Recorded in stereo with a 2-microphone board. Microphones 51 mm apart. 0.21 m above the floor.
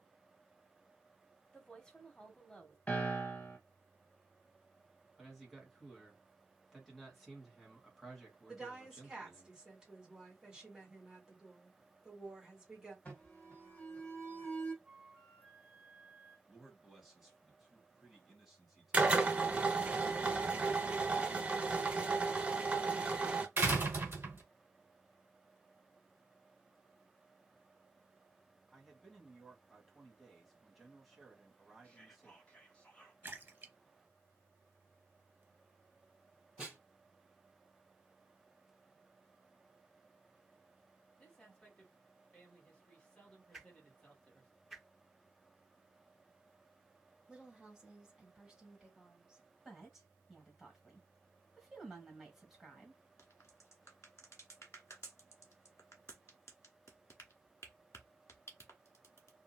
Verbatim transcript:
The voice from the hall below. But as he got cooler, that did not seem to him a project worthy of a gentleman. The die is cast, he said to his wife as she met him at the door. The war has begun. Lord bless us for the two pretty innocents he took. I had been in New York about twenty days when General Sheridan arrived in the city. This aspect of family history seldom presented itself to us. Little houses and bursting big arms. But, he added thoughtfully, a few among them might subscribe.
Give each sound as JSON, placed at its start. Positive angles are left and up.
{"t": 1.5, "sound": "a woman speaking", "side_deg": 15, "distance_m": 1.0}
{"t": 2.9, "sound": "a piano", "side_deg": 30, "distance_m": 0.9}
{"t": 5.2, "sound": "a man speaking", "side_deg": 5, "distance_m": 1.8}
{"t": 8.5, "sound": "a woman speaking", "side_deg": -10, "distance_m": 1.9}
{"t": 13.1, "sound": "an alarm", "side_deg": 30, "distance_m": 2.5}
{"t": 14.8, "sound": "a flute", "side_deg": -10, "distance_m": 1.7}
{"t": 16.5, "sound": "a man speaking", "side_deg": 0, "distance_m": 1.9}
{"t": 18.9, "sound": "a drill", "side_deg": -25, "distance_m": 0.7}
{"t": 23.6, "sound": "a door slam", "side_deg": -45, "distance_m": 1.3}
{"t": 28.7, "sound": "a man speaking", "side_deg": 0, "distance_m": 1.3}
{"t": 31.8, "sound": "whispering", "side_deg": 25, "distance_m": 1.3}
{"t": 33.2, "sound": "a splash", "side_deg": -40, "distance_m": 0.8}
{"t": 36.6, "sound": "a snare drum", "side_deg": -15, "distance_m": 1.9}
{"t": 41.2, "sound": "a man speaking", "side_deg": 25, "distance_m": 1.7}
{"t": 43.5, "sound": "a whoosh", "side_deg": -5, "distance_m": 0.7}
{"t": 47.3, "sound": "a woman speaking", "side_deg": -10, "distance_m": 2.0}
{"t": 49.6, "sound": "a woman speaking", "side_deg": -5, "distance_m": 1.2}
{"t": 53.2, "sound": "a crack", "side_deg": 65, "distance_m": 0.9}